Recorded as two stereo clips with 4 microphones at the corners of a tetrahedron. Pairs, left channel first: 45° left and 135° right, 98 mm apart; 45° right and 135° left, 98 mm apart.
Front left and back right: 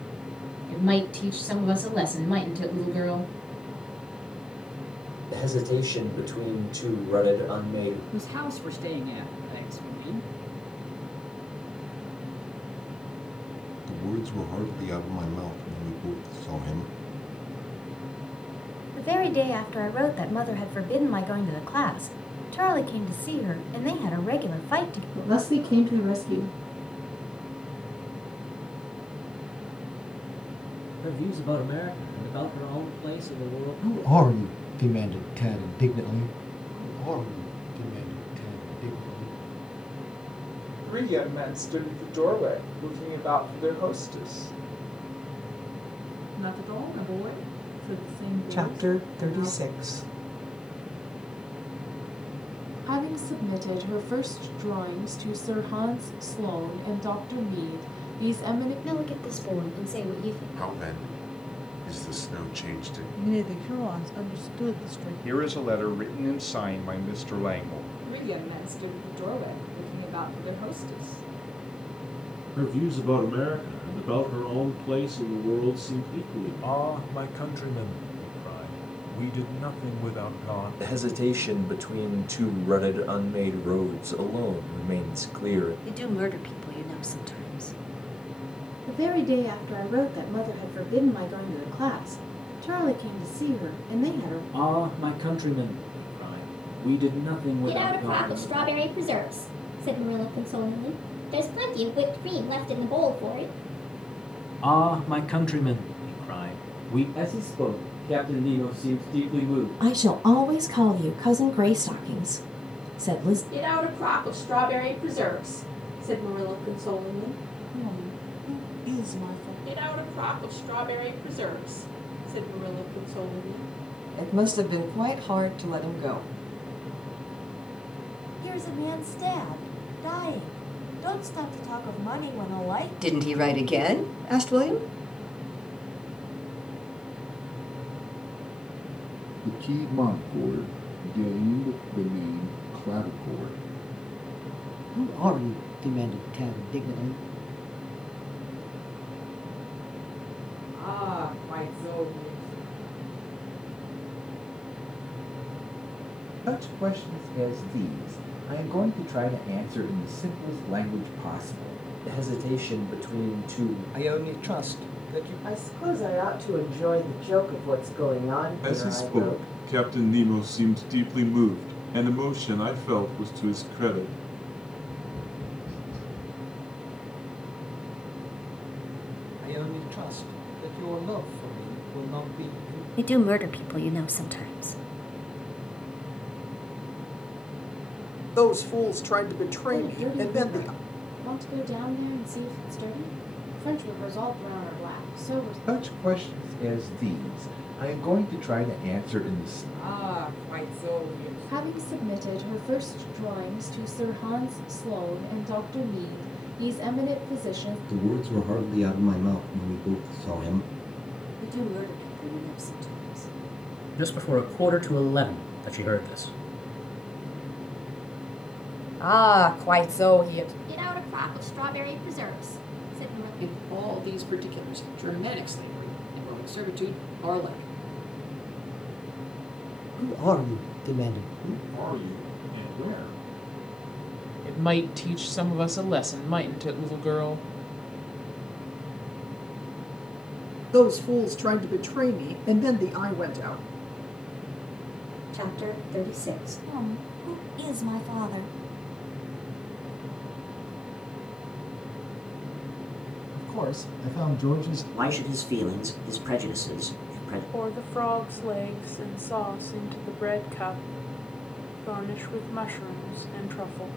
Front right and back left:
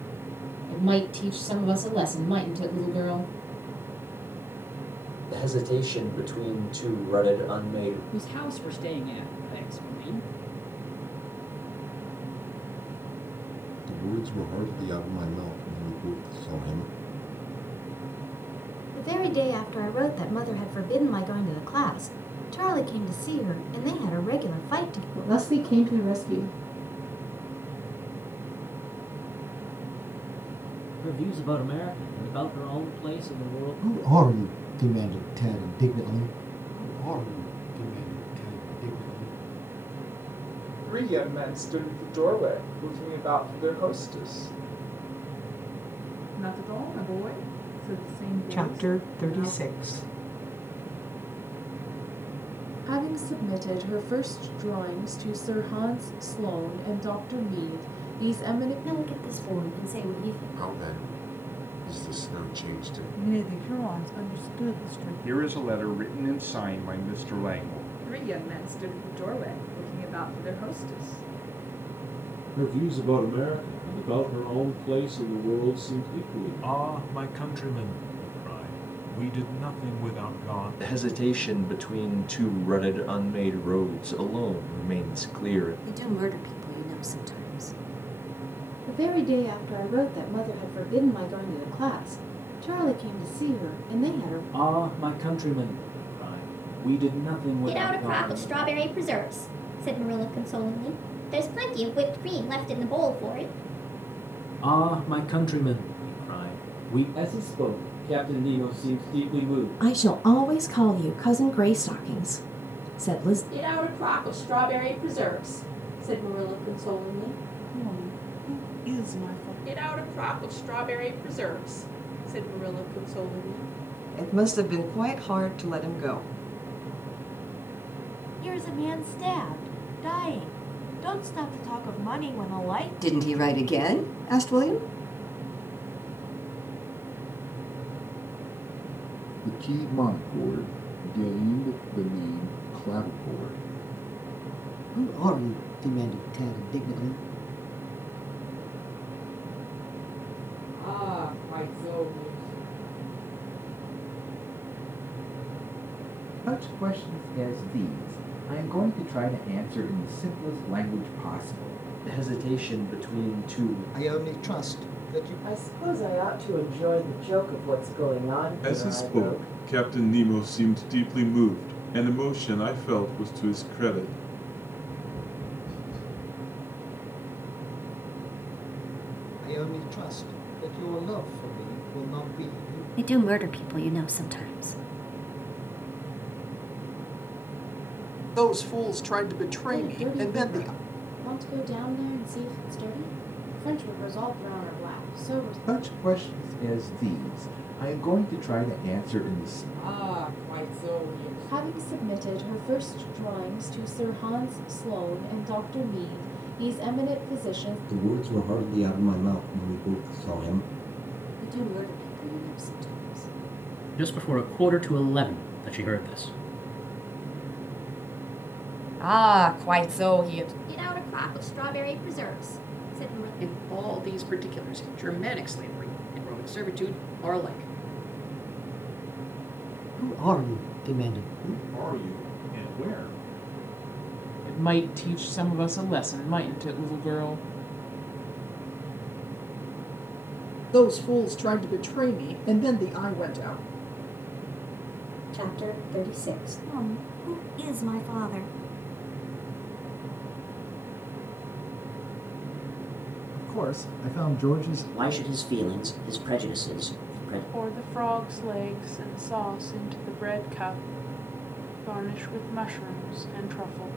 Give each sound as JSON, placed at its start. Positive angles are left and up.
{"t": 0.7, "sound": "a woman speaking", "azimuth_deg": 150, "distance_m": 5.5}
{"t": 5.3, "sound": "a man speaking", "azimuth_deg": 180, "distance_m": 6.5}
{"t": 8.1, "sound": "a man speaking", "azimuth_deg": -80, "distance_m": 3.0}
{"t": 13.9, "sound": "a man speaking", "azimuth_deg": 135, "distance_m": 2.0}
{"t": 19.0, "sound": "a woman speaking", "azimuth_deg": -20, "distance_m": 2.0}
{"t": 25.1, "sound": "a woman speaking", "azimuth_deg": 180, "distance_m": 3.5}
{"t": 31.0, "sound": "a man speaking", "azimuth_deg": 20, "distance_m": 1.5}
{"t": 33.8, "sound": "a man speaking", "azimuth_deg": 120, "distance_m": 1.8}
{"t": 36.7, "sound": "a man speaking", "azimuth_deg": -20, "distance_m": 1.5}
{"t": 40.9, "sound": "a woman speaking", "azimuth_deg": 180, "distance_m": 6.0}
{"t": 46.4, "sound": "a woman speaking", "azimuth_deg": -165, "distance_m": 4.0}
{"t": 48.5, "sound": "a woman speaking", "azimuth_deg": -115, "distance_m": 2.0}
{"t": 52.9, "sound": "a woman speaking", "azimuth_deg": 180, "distance_m": 2.0}
{"t": 58.8, "sound": "a woman speaking", "azimuth_deg": 115, "distance_m": 1.5}
{"t": 60.6, "sound": "a man speaking", "azimuth_deg": 140, "distance_m": 2.0}
{"t": 63.2, "sound": "a woman speaking", "azimuth_deg": -65, "distance_m": 1.0}
{"t": 65.2, "sound": "a man speaking", "azimuth_deg": 140, "distance_m": 1.0}
{"t": 68.1, "sound": "a woman speaking", "azimuth_deg": -150, "distance_m": 2.5}
{"t": 72.6, "sound": "a man speaking", "azimuth_deg": 140, "distance_m": 3.5}
{"t": 76.6, "sound": "a man speaking", "azimuth_deg": 35, "distance_m": 1.2}
{"t": 80.8, "sound": "a man speaking", "azimuth_deg": -115, "distance_m": 1.4}
{"t": 85.8, "sound": "a woman speaking", "azimuth_deg": 120, "distance_m": 1.2}
{"t": 88.9, "sound": "a woman speaking", "azimuth_deg": 175, "distance_m": 4.5}
{"t": 94.5, "sound": "a man speaking", "azimuth_deg": -175, "distance_m": 4.0}
{"t": 97.7, "sound": "a woman speaking", "azimuth_deg": -145, "distance_m": 3.5}
{"t": 104.6, "sound": "a man speaking", "azimuth_deg": -35, "distance_m": 1.9}
{"t": 107.2, "sound": "a man speaking", "azimuth_deg": 140, "distance_m": 5.0}
{"t": 109.8, "sound": "a woman speaking", "azimuth_deg": -95, "distance_m": 1.7}
{"t": 113.5, "sound": "a woman speaking", "azimuth_deg": 165, "distance_m": 7.0}
{"t": 117.7, "sound": "a woman speaking", "azimuth_deg": -155, "distance_m": 3.0}
{"t": 119.7, "sound": "a woman speaking", "azimuth_deg": -145, "distance_m": 4.0}
{"t": 124.2, "sound": "a woman speaking", "azimuth_deg": -145, "distance_m": 2.5}
{"t": 128.4, "sound": "a woman speaking", "azimuth_deg": 25, "distance_m": 1.5}
{"t": 133.0, "sound": "a woman speaking", "azimuth_deg": -55, "distance_m": 1.8}
{"t": 139.4, "sound": "a man speaking", "azimuth_deg": -85, "distance_m": 3.0}
{"t": 144.9, "sound": "a man speaking", "azimuth_deg": -60, "distance_m": 1.5}
{"t": 150.7, "sound": "a woman speaking", "azimuth_deg": 160, "distance_m": 3.5}
{"t": 156.5, "sound": "a man speaking", "azimuth_deg": -170, "distance_m": 1.5}
{"t": 162.1, "sound": "a man speaking", "azimuth_deg": -165, "distance_m": 1.6}
{"t": 163.9, "sound": "a man speaking", "azimuth_deg": -75, "distance_m": 1.7}
{"t": 165.4, "sound": "a woman speaking", "azimuth_deg": 155, "distance_m": 8.0}
{"t": 168.6, "sound": "a man speaking", "azimuth_deg": -90, "distance_m": 2.5}
{"t": 174.8, "sound": "tapping", "azimuth_deg": 155, "distance_m": 8.0}
{"t": 179.4, "sound": "a man speaking", "azimuth_deg": -70, "distance_m": 2.0}
{"t": 183.0, "sound": "a woman speaking", "azimuth_deg": 0, "distance_m": 1.0}
{"t": 188.4, "sound": "a woman speaking", "azimuth_deg": 35, "distance_m": 1.0}
{"t": 189.7, "sound": "a woman speaking", "azimuth_deg": 175, "distance_m": 6.0}
{"t": 195.7, "sound": "a man speaking", "azimuth_deg": -65, "distance_m": 1.6}
{"t": 199.7, "sound": "a woman speaking", "azimuth_deg": 160, "distance_m": 4.0}
{"t": 201.5, "sound": "a woman speaking", "azimuth_deg": 180, "distance_m": 4.0}
{"t": 207.9, "sound": "a man speaking", "azimuth_deg": 150, "distance_m": 7.0}
{"t": 211.4, "sound": "a woman speaking", "azimuth_deg": 175, "distance_m": 6.5}
{"t": 214.0, "sound": "a man speaking", "azimuth_deg": 20, "distance_m": 1.8}
{"t": 219.0, "sound": "a woman speaking", "azimuth_deg": 55, "distance_m": 1.2}
{"t": 220.7, "sound": "a woman speaking", "azimuth_deg": -90, "distance_m": 2.5}
{"t": 223.4, "sound": "a man speaking", "azimuth_deg": -130, "distance_m": 2.5}
{"t": 230.0, "sound": "a man speaking", "azimuth_deg": 20, "distance_m": 1.1}
{"t": 231.4, "sound": "a man speaking", "azimuth_deg": -155, "distance_m": 4.0}
{"t": 234.4, "sound": "a woman speaking", "azimuth_deg": -50, "distance_m": 1.1}
{"t": 240.7, "sound": "a woman speaking", "azimuth_deg": -80, "distance_m": 3.0}
{"t": 245.3, "sound": "a woman speaking", "azimuth_deg": 175, "distance_m": 5.0}
{"t": 246.7, "sound": "a woman speaking", "azimuth_deg": -160, "distance_m": 1.5}
{"t": 253.3, "sound": "a man speaking", "azimuth_deg": 0, "distance_m": 1.7}
{"t": 254.9, "sound": "a man speaking", "azimuth_deg": 170, "distance_m": 3.5}
{"t": 257.5, "sound": "a woman speaking", "azimuth_deg": 80, "distance_m": 1.1}